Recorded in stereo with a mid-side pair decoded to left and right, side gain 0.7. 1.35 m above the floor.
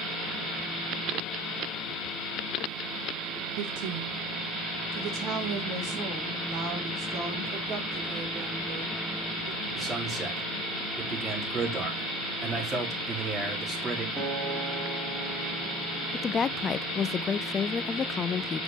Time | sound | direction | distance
3.6 | a woman speaking | 65° right | 1.4 m
9.7 | a man speaking | 20° right | 3.5 m
14.2 | a guitar | 5° right | 3.5 m
16.1 | a woman speaking | 30° left | 0.5 m